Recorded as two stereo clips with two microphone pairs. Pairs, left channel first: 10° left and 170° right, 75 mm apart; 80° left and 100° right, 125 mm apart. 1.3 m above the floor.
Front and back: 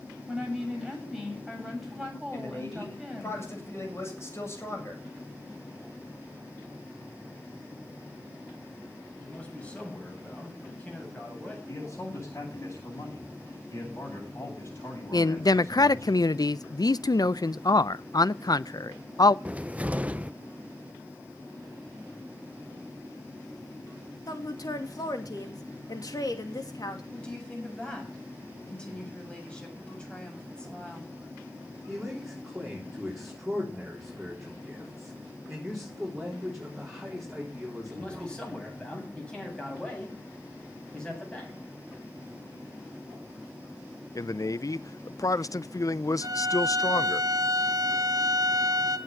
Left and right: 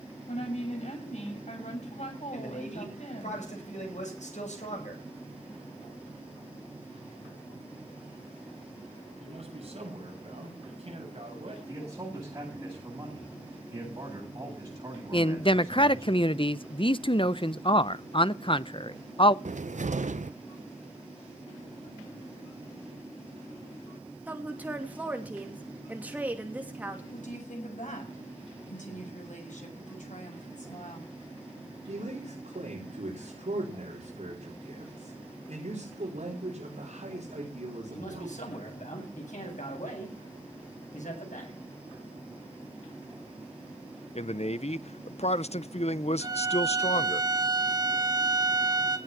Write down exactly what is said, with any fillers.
When I meet an enemy, I run to my hole and, and jump in. The Protestant feeling was still stronger. He must be somewhere about. He can't have got away. He had sold his happiness for money. He had bartered all his target. In democratic communities, these two notions are, on the contrary, all. Some who turn Florentines and trade and discount. What do you think of that? Continued her ladyship with a triumphant smile. He lays claim to extraordinary spiritual gifts and uses the language of the highest idealism. He must be somewhere about. He can't have got away. He's at the bank. In the Navy, the Protestant feeling was still stronger.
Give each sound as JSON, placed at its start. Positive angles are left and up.
{"t": 0.3, "sound": "a woman speaking", "azimuth_deg": 100, "distance_m": 9.0}
{"t": 2.3, "sound": "a man speaking", "azimuth_deg": 65, "distance_m": 8.0}
{"t": 9.2, "sound": "a man speaking", "azimuth_deg": -65, "distance_m": 7.0}
{"t": 11.7, "sound": "a man speaking", "azimuth_deg": -40, "distance_m": 8.5}
{"t": 15.1, "sound": "a man speaking", "azimuth_deg": 40, "distance_m": 0.6}
{"t": 19.4, "sound": "a cupboard door", "azimuth_deg": -100, "distance_m": 0.5}
{"t": 24.3, "sound": "a woman speaking", "azimuth_deg": -25, "distance_m": 2.5}
{"t": 27.1, "sound": "a woman speaking", "azimuth_deg": 90, "distance_m": 7.0}
{"t": 31.9, "sound": "a man speaking", "azimuth_deg": -85, "distance_m": 4.0}
{"t": 37.9, "sound": "a man speaking", "azimuth_deg": 90, "distance_m": 9.0}
{"t": 44.1, "sound": "a man speaking", "azimuth_deg": 50, "distance_m": 0.6}
{"t": 46.2, "sound": "a violin", "azimuth_deg": -150, "distance_m": 2.5}